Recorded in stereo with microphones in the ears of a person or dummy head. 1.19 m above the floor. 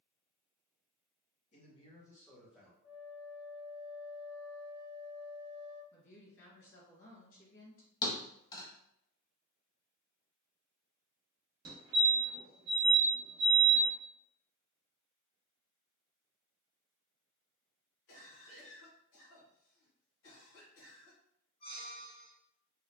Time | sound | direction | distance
1.5 | a man speaking | 40° left (ahead or behind) | 0.8 m
2.8 | a flute | 80° left | 1.5 m
5.9 | a woman speaking | 70° left (ahead or behind) | 1.6 m
8.0 | a thud | 25° left (ahead or behind) | 0.8 m
11.7 | a fire alarm | 25° right (ahead or behind) | 1.0 m
18.1 | a cough | 75° left (ahead or behind) | 1.1 m
21.6 | a squeak | 45° left (ahead or behind) | 1.4 m